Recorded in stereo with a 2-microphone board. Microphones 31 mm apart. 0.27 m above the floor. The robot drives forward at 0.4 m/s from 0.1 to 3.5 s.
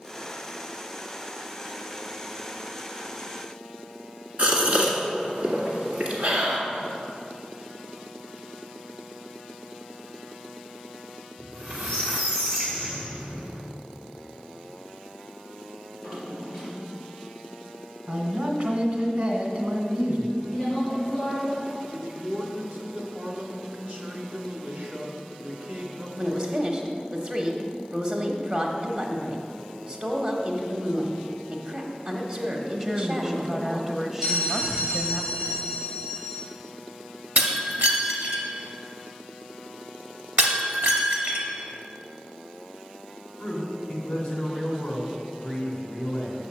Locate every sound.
4.4 s a gasp: 45° right (ahead or behind), 2 m
11.4 s a squeak: 50° right (ahead or behind), 2.5 m
15.9 s a drawer: 10° right (ahead or behind), 3.5 m
18.1 s a man speaking: 50° right (ahead or behind), 1.5 m
20.5 s a woman speaking: 5° right (ahead or behind), 3 m
21.9 s a man speaking: 45° right (ahead or behind), 1.9 m
26.2 s a woman speaking: 35° right (ahead or behind), 1.1 m
32.8 s a woman speaking: 15° right (ahead or behind), 0.9 m
34.2 s a bell: 20° right (ahead or behind), 1.9 m
37.4 s breaking glass: 65° right (ahead or behind), 1.9 m
43.4 s a man speaking: 20° left (ahead or behind), 2.5 m